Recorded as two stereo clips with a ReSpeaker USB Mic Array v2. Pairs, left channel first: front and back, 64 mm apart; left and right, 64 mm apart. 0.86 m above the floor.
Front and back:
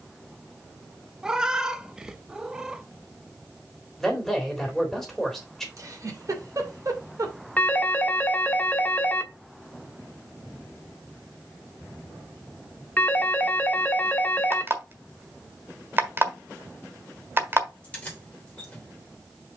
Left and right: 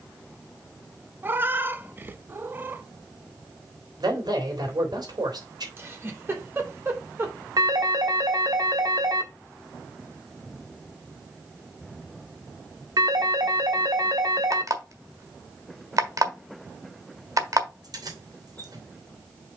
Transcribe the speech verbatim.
Then they that were best horse.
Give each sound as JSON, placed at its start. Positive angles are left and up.
{"t": 1.2, "sound": "a cat meowing", "azimuth_deg": -110, "distance_m": 0.7}
{"t": 4.0, "sound": "a man speaking", "azimuth_deg": -85, "distance_m": 3.0}
{"t": 5.8, "sound": "a giggle", "azimuth_deg": -145, "distance_m": 3.0}
{"t": 7.6, "sound": "a phone ringing", "azimuth_deg": -65, "distance_m": 1.0}
{"t": 14.5, "sound": "an alarm clock", "azimuth_deg": -125, "distance_m": 1.4}
{"t": 17.8, "sound": "keys jangling", "azimuth_deg": -70, "distance_m": 2.5}